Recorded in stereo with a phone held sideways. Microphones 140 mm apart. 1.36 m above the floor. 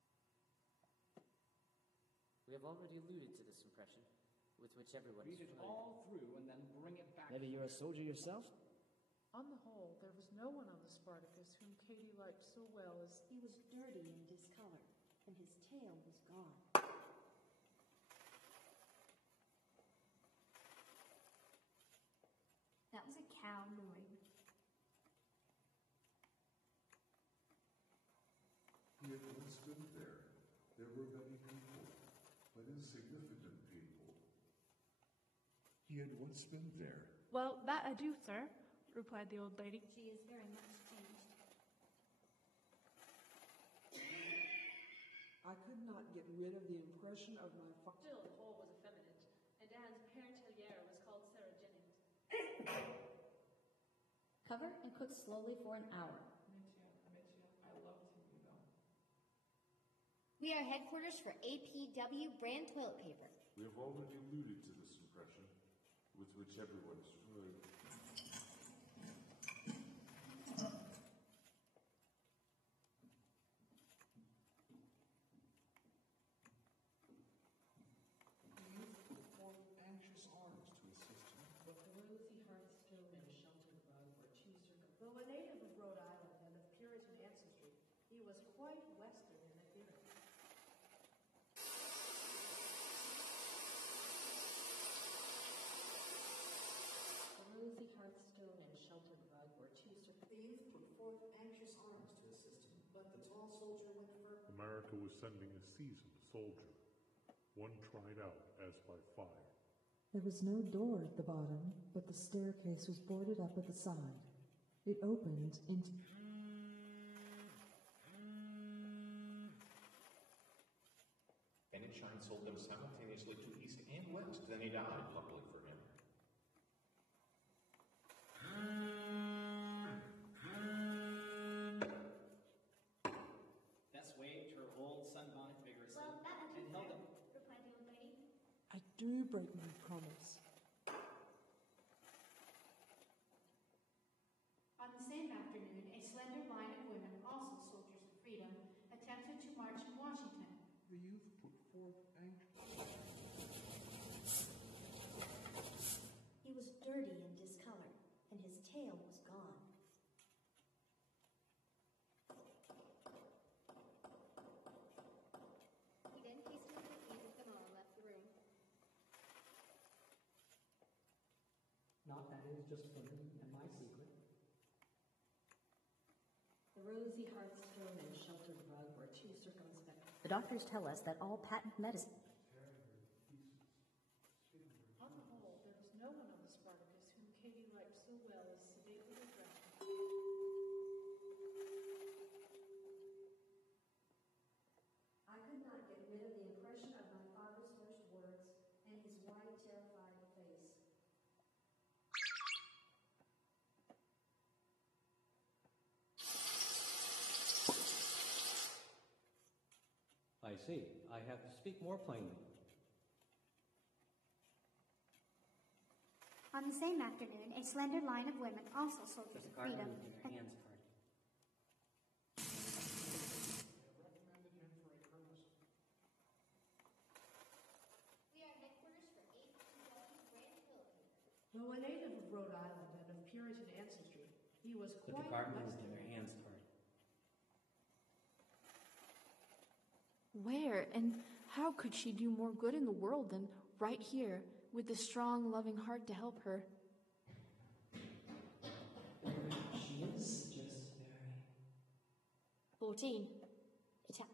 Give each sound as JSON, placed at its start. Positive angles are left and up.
{"t": 2.5, "sound": "a man speaking", "side_deg": -30, "distance_m": 1.0}
{"t": 5.2, "sound": "a man speaking", "side_deg": 75, "distance_m": 1.7}
{"t": 7.3, "sound": "a man speaking", "side_deg": -45, "distance_m": 0.6}
{"t": 9.3, "sound": "a woman speaking", "side_deg": 25, "distance_m": 0.9}
{"t": 13.3, "sound": "a woman speaking", "side_deg": -50, "distance_m": 0.9}
{"t": 16.8, "sound": "a clap", "side_deg": 40, "distance_m": 0.6}
{"t": 22.9, "sound": "a woman speaking", "side_deg": 20, "distance_m": 1.4}
{"t": 29.0, "sound": "a man speaking", "side_deg": 30, "distance_m": 3.5}
{"t": 35.9, "sound": "a man speaking", "side_deg": -75, "distance_m": 1.0}
{"t": 37.3, "sound": "a woman speaking", "side_deg": -5, "distance_m": 0.5}
{"t": 39.9, "sound": "a woman speaking", "side_deg": 60, "distance_m": 1.9}
{"t": 43.9, "sound": "laughter", "side_deg": 50, "distance_m": 3.5}
{"t": 45.4, "sound": "a woman speaking", "side_deg": -45, "distance_m": 1.6}
{"t": 48.0, "sound": "a woman speaking", "side_deg": -10, "distance_m": 3.0}
{"t": 52.3, "sound": "a sneeze", "side_deg": 75, "distance_m": 3.0}
{"t": 54.5, "sound": "a woman speaking", "side_deg": 35, "distance_m": 0.7}
{"t": 56.5, "sound": "a woman speaking", "side_deg": 80, "distance_m": 5.0}
{"t": 60.4, "sound": "a woman speaking", "side_deg": 55, "distance_m": 0.8}
{"t": 63.6, "sound": "a man speaking", "side_deg": 35, "distance_m": 1.5}
{"t": 67.8, "sound": "chewing", "side_deg": 85, "distance_m": 1.5}
{"t": 72.9, "sound": "footsteps", "side_deg": 10, "distance_m": 6.0}
{"t": 78.6, "sound": "a man speaking", "side_deg": -55, "distance_m": 2.5}
{"t": 81.8, "sound": "a woman speaking", "side_deg": 55, "distance_m": 6.5}
{"t": 85.0, "sound": "a woman speaking", "side_deg": 15, "distance_m": 4.0}
{"t": 91.6, "sound": "frying", "side_deg": 70, "distance_m": 4.0}
{"t": 97.4, "sound": "a woman speaking", "side_deg": -30, "distance_m": 2.5}
{"t": 100.3, "sound": "a man speaking", "side_deg": 70, "distance_m": 5.0}
{"t": 104.5, "sound": "a man speaking", "side_deg": -15, "distance_m": 0.7}
{"t": 110.1, "sound": "a woman speaking", "side_deg": -30, "distance_m": 0.6}
{"t": 116.0, "sound": "a phone buzzing", "side_deg": -70, "distance_m": 0.8}
{"t": 121.7, "sound": "a man speaking", "side_deg": -70, "distance_m": 4.0}
{"t": 128.3, "sound": "a phone buzzing", "side_deg": -20, "distance_m": 3.0}
{"t": 131.8, "sound": "chopping", "side_deg": 45, "distance_m": 2.0}
{"t": 133.9, "sound": "a man speaking", "side_deg": 75, "distance_m": 3.0}
{"t": 135.9, "sound": "a woman speaking", "side_deg": 70, "distance_m": 4.5}
{"t": 138.7, "sound": "a woman speaking", "side_deg": -40, "distance_m": 0.5}
{"t": 140.9, "sound": "a clap", "side_deg": 75, "distance_m": 6.0}
{"t": 144.8, "sound": "a woman speaking", "side_deg": 75, "distance_m": 5.0}
{"t": 150.9, "sound": "a man speaking", "side_deg": 85, "distance_m": 0.9}
{"t": 152.6, "sound": "writing", "side_deg": -40, "distance_m": 1.2}
{"t": 156.4, "sound": "a woman speaking", "side_deg": 45, "distance_m": 2.0}
{"t": 162.3, "sound": "tapping", "side_deg": 65, "distance_m": 3.5}
{"t": 166.2, "sound": "a woman speaking", "side_deg": -80, "distance_m": 1.7}
{"t": 172.1, "sound": "a man speaking", "side_deg": 70, "distance_m": 2.0}
{"t": 176.8, "sound": "a woman speaking", "side_deg": -20, "distance_m": 3.5}
{"t": 180.2, "sound": "a woman speaking", "side_deg": 25, "distance_m": 0.7}
{"t": 182.1, "sound": "a man speaking", "side_deg": 0, "distance_m": 6.0}
{"t": 185.0, "sound": "a woman speaking", "side_deg": -70, "distance_m": 2.5}
{"t": 189.8, "sound": "a clink", "side_deg": 50, "distance_m": 0.9}
{"t": 195.3, "sound": "a woman speaking", "side_deg": 15, "distance_m": 6.5}
{"t": 202.1, "sound": "a ringtone", "side_deg": -5, "distance_m": 0.8}
{"t": 206.2, "sound": "frying", "side_deg": -40, "distance_m": 4.5}
{"t": 207.7, "sound": "a pop", "side_deg": 15, "distance_m": 0.7}
{"t": 210.4, "sound": "a man speaking", "side_deg": 0, "distance_m": 0.9}
{"t": 216.5, "sound": "a woman speaking", "side_deg": -15, "distance_m": 0.8}
{"t": 219.3, "sound": "a man speaking", "side_deg": 50, "distance_m": 1.4}
{"t": 222.4, "sound": "frying", "side_deg": 0, "distance_m": 0.8}
{"t": 223.7, "sound": "a man speaking", "side_deg": -10, "distance_m": 7.0}
{"t": 228.3, "sound": "a woman speaking", "side_deg": 70, "distance_m": 5.5}
{"t": 231.5, "sound": "a woman speaking", "side_deg": 80, "distance_m": 2.0}
{"t": 235.1, "sound": "a man speaking", "side_deg": 60, "distance_m": 1.2}
{"t": 240.3, "sound": "a woman speaking", "side_deg": 0, "distance_m": 0.5}
{"t": 247.3, "sound": "running footsteps", "side_deg": 75, "distance_m": 4.5}
{"t": 249.2, "sound": "a woman speaking", "side_deg": 65, "distance_m": 4.5}
{"t": 252.8, "sound": "a woman speaking", "side_deg": 45, "distance_m": 0.7}